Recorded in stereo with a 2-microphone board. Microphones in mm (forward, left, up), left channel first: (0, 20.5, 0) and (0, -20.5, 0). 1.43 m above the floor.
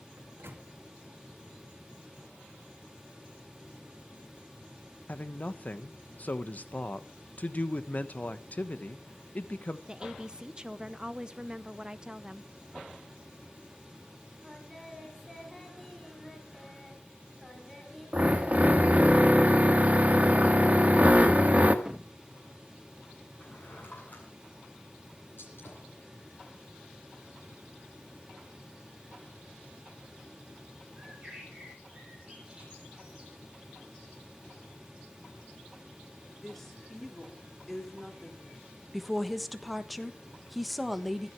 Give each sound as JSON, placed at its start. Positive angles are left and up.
{"t": 0.2, "sound": "a microwave", "side_deg": -65, "distance_m": 2.5}
{"t": 5.1, "sound": "a man speaking", "side_deg": 40, "distance_m": 1.2}
{"t": 9.9, "sound": "a woman speaking", "side_deg": -20, "distance_m": 0.7}
{"t": 14.4, "sound": "singing", "side_deg": 5, "distance_m": 6.0}
{"t": 18.1, "sound": "a drill", "side_deg": -35, "distance_m": 1.8}
{"t": 21.9, "sound": "a cupboard door", "side_deg": -15, "distance_m": 0.8}
{"t": 23.4, "sound": "a drawer", "side_deg": 40, "distance_m": 8.0}
{"t": 25.4, "sound": "a gunshot", "side_deg": 55, "distance_m": 9.5}
{"t": 31.0, "sound": "a bird", "side_deg": -20, "distance_m": 8.5}
{"t": 36.4, "sound": "a woman speaking", "side_deg": 5, "distance_m": 4.0}
{"t": 38.9, "sound": "a woman speaking", "side_deg": 0, "distance_m": 1.4}